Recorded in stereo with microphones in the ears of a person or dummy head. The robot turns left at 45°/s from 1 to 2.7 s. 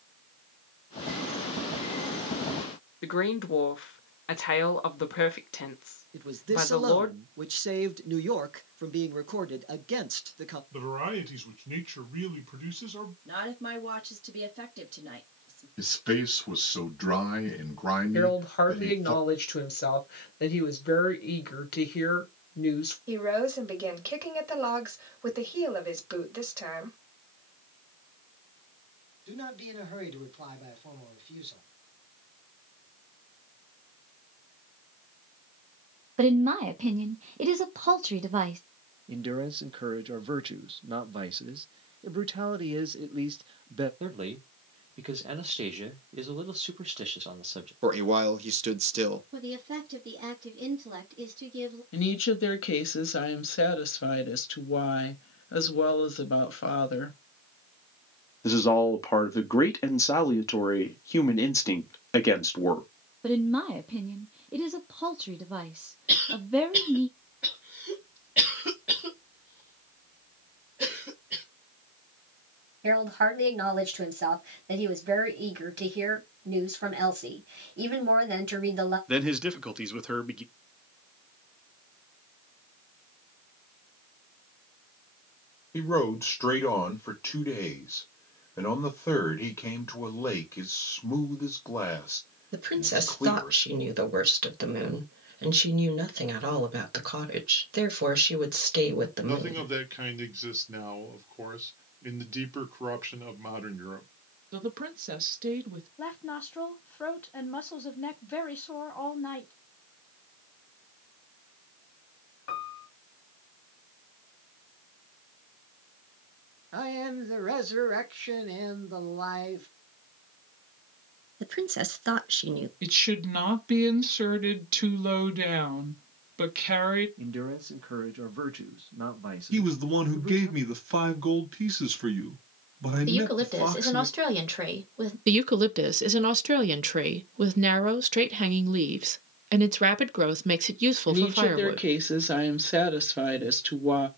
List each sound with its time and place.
3.0 s a woman speaking: 60° left (ahead or behind), 0.7 m
6.1 s a man speaking: 60° right (ahead or behind), 0.7 m
10.7 s a man speaking: 35° right (ahead or behind), 1.5 m
13.2 s a woman speaking: 40° right (ahead or behind), 1.6 m
15.8 s a man speaking: centre (ahead or behind), 2.0 m
18.1 s a woman speaking: 45° left (ahead or behind), 1.0 m
23.1 s a woman speaking: 10° right (ahead or behind), 2.5 m
29.3 s a man speaking: 30° right (ahead or behind), 3 m
36.2 s a woman speaking: 40° right (ahead or behind), 0.6 m
39.1 s a man speaking: 25° right (ahead or behind), 0.6 m
44.0 s a man speaking: 35° right (ahead or behind), 0.9 m
47.8 s a man speaking: 35° right (ahead or behind), 0.8 m
49.3 s a woman speaking: 25° right (ahead or behind), 2 m
51.9 s a woman speaking: 60° left (ahead or behind), 0.8 m
58.4 s a woman speaking: 10° left (ahead or behind), 0.6 m
63.2 s a woman speaking: 5° right (ahead or behind), 0.6 m
66.1 s a cough: 5° right (ahead or behind), 1.9 m
72.8 s a woman speaking: 50° right (ahead or behind), 1.5 m
79.1 s a man speaking: 5° right (ahead or behind), 0.6 m
85.7 s a man speaking: 15° left (ahead or behind), 0.9 m
92.5 s a woman speaking: 50° right (ahead or behind), 1.7 m
99.2 s a man speaking: 15° right (ahead or behind), 1.5 m
104.5 s a woman speaking: 50° right (ahead or behind), 1.1 m
106.0 s a woman speaking: 5° left (ahead or behind), 1.0 m
112.5 s a piano: 65° left (ahead or behind), 0.9 m
116.7 s a man speaking: 70° right (ahead or behind), 1.0 m
121.4 s a woman speaking: 55° right (ahead or behind), 0.7 m
122.8 s a woman speaking: 50° right (ahead or behind), 1.2 m
127.2 s a man speaking: 70° right (ahead or behind), 0.9 m
129.5 s a man speaking: 70° right (ahead or behind), 1.4 m
133.1 s a woman speaking: 10° right (ahead or behind), 2 m
135.3 s a woman speaking: 40° right (ahead or behind), 0.6 m
141.1 s a woman speaking: 10° right (ahead or behind), 1.1 m